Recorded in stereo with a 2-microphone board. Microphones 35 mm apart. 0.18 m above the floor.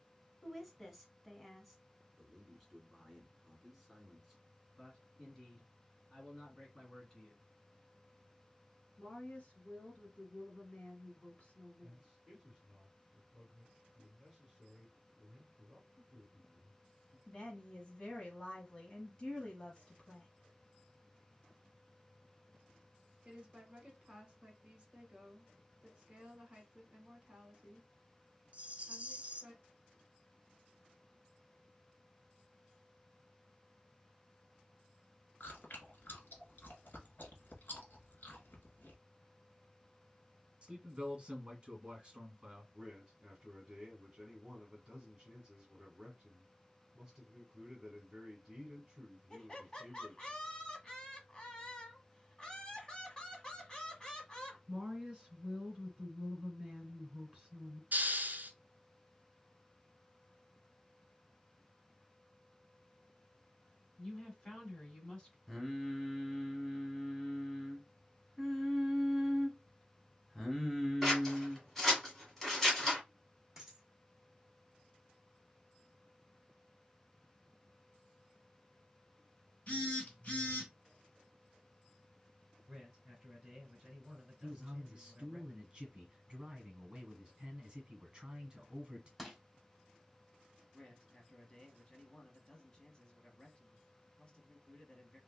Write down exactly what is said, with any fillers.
"Who is this?" they asked. The lady stood by in complete silence. But, indeed, I will not break my word to you. Marius willed with the will of a man who hopes no less. It is not repugnant or necessary or incorruptible even. Then he is very lively and dearly loves to play. It is by rugged paths like these they go, that scale the heights of immortality, unexpected. Sleep envelops him like to a black storm cloud. Grant, after a day in which any one of a dozen chances would have wrecked him, must have concluded that in very deed and truth he was the favorite. Marius willed with the will of a man who hopes no more. You have found her, you must... Mm. Mm. Mm. Grant, after a day in which any one of a dozen... He was on the stool in a jiffy, driving away with his pen as if he were trying to overtake... Grant, after a day in which any one of a dozen chances would have wrecked him, must have concluded that in very...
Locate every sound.
0.4 s a woman speaking: 5° left (ahead or behind), 1.3 m
2.2 s a man speaking: 5° right (ahead or behind), 1.8 m
4.8 s a man speaking: 10° left (ahead or behind), 2 m
9.0 s a woman speaking: 35° left (ahead or behind), 1.4 m
11.8 s a man speaking: 5° left (ahead or behind), 2.5 m
17.3 s a woman speaking: 25° left (ahead or behind), 1.0 m
23.2 s a woman speaking: 25° right (ahead or behind), 1.5 m
28.5 s a rattle: 40° right (ahead or behind), 0.6 m
35.4 s chewing: 65° left (ahead or behind), 1.3 m
40.6 s a man speaking: 30° right (ahead or behind), 2 m
42.7 s a man speaking: 20° right (ahead or behind), 1.4 m
49.3 s laughter: 25° left (ahead or behind), 1.1 m
54.7 s a woman speaking: 20° right (ahead or behind), 2.5 m
57.9 s a hiss: 65° right (ahead or behind), 0.5 m
64.0 s a woman speaking: 20° left (ahead or behind), 1.8 m
65.5 s singing: 10° left (ahead or behind), 1.1 m
71.0 s scissors: 5° left (ahead or behind), 1.7 m
73.6 s a dropped coin: 15° right (ahead or behind), 1.8 m
79.7 s a phone buzzing: 35° left (ahead or behind), 1.9 m
82.7 s a man speaking: 20° right (ahead or behind), 2.5 m
84.4 s a man speaking: 30° right (ahead or behind), 1.5 m
89.2 s crushing: 5° left (ahead or behind), 1.1 m
90.7 s a man speaking: 25° left (ahead or behind), 1.0 m